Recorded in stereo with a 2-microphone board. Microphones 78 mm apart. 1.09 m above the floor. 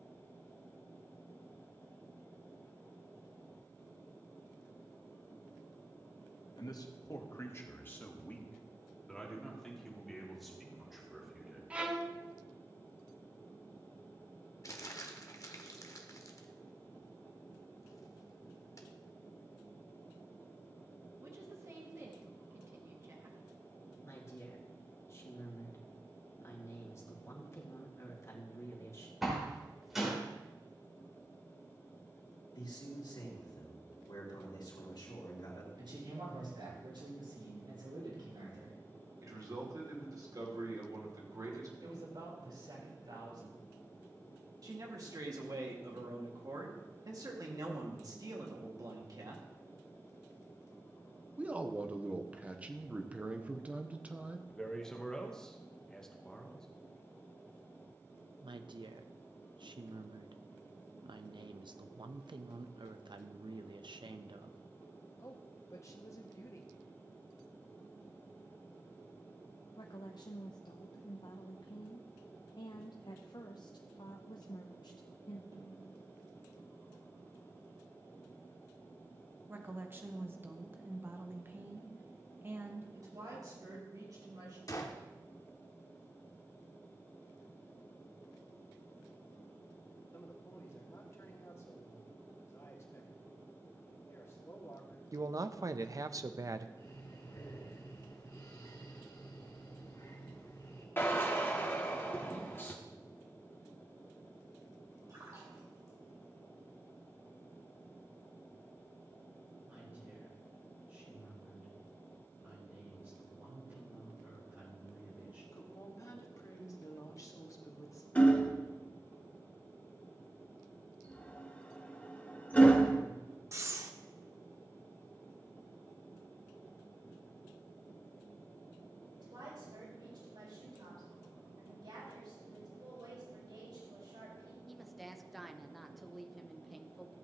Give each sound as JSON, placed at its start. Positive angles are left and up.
{"t": 6.6, "sound": "a man speaking", "side_deg": 60, "distance_m": 1.1}
{"t": 11.7, "sound": "a violin", "side_deg": -15, "distance_m": 0.9}
{"t": 14.6, "sound": "crumpling", "side_deg": 45, "distance_m": 1.1}
{"t": 21.2, "sound": "a woman speaking", "side_deg": -40, "distance_m": 1.3}
{"t": 24.0, "sound": "a woman speaking", "side_deg": 35, "distance_m": 1.9}
{"t": 29.2, "sound": "a door slam", "side_deg": -5, "distance_m": 3.5}
{"t": 32.5, "sound": "a man speaking", "side_deg": 60, "distance_m": 2.5}
{"t": 35.8, "sound": "a man speaking", "side_deg": -80, "distance_m": 4.5}
{"t": 39.2, "sound": "a man speaking", "side_deg": -50, "distance_m": 2.5}
{"t": 41.8, "sound": "a man speaking", "side_deg": -65, "distance_m": 4.5}
{"t": 44.6, "sound": "a man speaking", "side_deg": -50, "distance_m": 1.9}
{"t": 51.4, "sound": "a man speaking", "side_deg": -15, "distance_m": 0.8}
{"t": 54.5, "sound": "a man speaking", "side_deg": 10, "distance_m": 1.0}
{"t": 58.4, "sound": "a woman speaking", "side_deg": -80, "distance_m": 0.7}
{"t": 65.2, "sound": "a woman speaking", "side_deg": 40, "distance_m": 0.7}
{"t": 69.8, "sound": "a woman speaking", "side_deg": 65, "distance_m": 0.6}
{"t": 75.5, "sound": "a snare drum", "side_deg": -65, "distance_m": 3.0}
{"t": 79.5, "sound": "a woman speaking", "side_deg": -25, "distance_m": 1.0}
{"t": 82.9, "sound": "a woman speaking", "side_deg": -55, "distance_m": 5.5}
{"t": 84.7, "sound": "a gunshot", "side_deg": 45, "distance_m": 1.1}
{"t": 90.1, "sound": "a man speaking", "side_deg": 35, "distance_m": 2.0}
{"t": 95.1, "sound": "a man speaking", "side_deg": -45, "distance_m": 0.6}
{"t": 96.8, "sound": "breathing", "side_deg": 55, "distance_m": 3.0}
{"t": 101.0, "sound": "a drill", "side_deg": 25, "distance_m": 1.3}
{"t": 105.1, "sound": "a splash", "side_deg": -45, "distance_m": 3.5}
{"t": 109.6, "sound": "a woman speaking", "side_deg": -30, "distance_m": 4.0}
{"t": 115.5, "sound": "a woman speaking", "side_deg": 45, "distance_m": 1.6}
{"t": 118.2, "sound": "hammering", "side_deg": 15, "distance_m": 0.8}
{"t": 123.5, "sound": "breathing", "side_deg": -40, "distance_m": 0.8}
{"t": 129.1, "sound": "a woman speaking", "side_deg": -70, "distance_m": 4.5}
{"t": 134.7, "sound": "a woman speaking", "side_deg": 0, "distance_m": 0.7}